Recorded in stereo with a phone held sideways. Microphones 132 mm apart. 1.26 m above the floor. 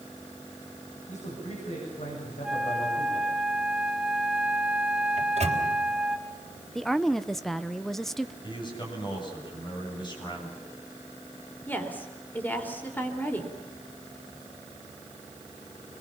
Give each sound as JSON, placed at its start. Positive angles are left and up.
{"t": 1.1, "sound": "a man speaking", "side_deg": 65, "distance_m": 8.0}
{"t": 2.4, "sound": "a flute", "side_deg": -5, "distance_m": 1.4}
{"t": 5.2, "sound": "a microwave", "side_deg": -60, "distance_m": 3.5}
{"t": 6.8, "sound": "a woman speaking", "side_deg": 0, "distance_m": 0.8}
{"t": 8.4, "sound": "a man speaking", "side_deg": 35, "distance_m": 7.0}
{"t": 11.7, "sound": "a woman speaking", "side_deg": 15, "distance_m": 3.5}